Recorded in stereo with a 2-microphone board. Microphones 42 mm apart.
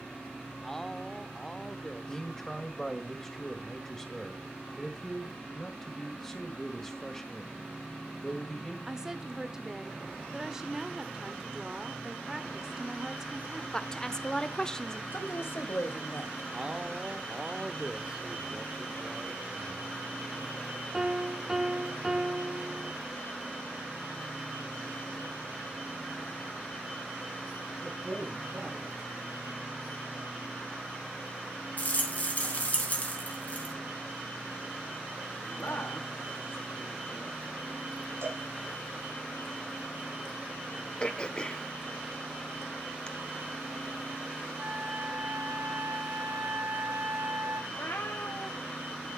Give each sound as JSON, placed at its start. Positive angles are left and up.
{"t": 0.6, "sound": "a man speaking", "side_deg": 10, "distance_m": 0.8}
{"t": 2.1, "sound": "a man speaking", "side_deg": 15, "distance_m": 1.8}
{"t": 8.9, "sound": "a woman speaking", "side_deg": -15, "distance_m": 1.4}
{"t": 13.7, "sound": "a woman speaking", "side_deg": 15, "distance_m": 0.8}
{"t": 15.1, "sound": "a woman speaking", "side_deg": 65, "distance_m": 1.8}
{"t": 16.5, "sound": "a man speaking", "side_deg": -25, "distance_m": 0.9}
{"t": 20.9, "sound": "a piano", "side_deg": -20, "distance_m": 1.5}
{"t": 27.8, "sound": "a man speaking", "side_deg": -60, "distance_m": 6.0}
{"t": 31.8, "sound": "a rattle", "side_deg": 40, "distance_m": 3.0}
{"t": 35.4, "sound": "a man speaking", "side_deg": 60, "distance_m": 4.5}
{"t": 38.2, "sound": "a cowbell", "side_deg": -85, "distance_m": 6.5}
{"t": 41.0, "sound": "throat clearing", "side_deg": 25, "distance_m": 1.1}
{"t": 44.6, "sound": "a flute", "side_deg": -50, "distance_m": 1.8}
{"t": 47.7, "sound": "a cat meowing", "side_deg": 80, "distance_m": 3.5}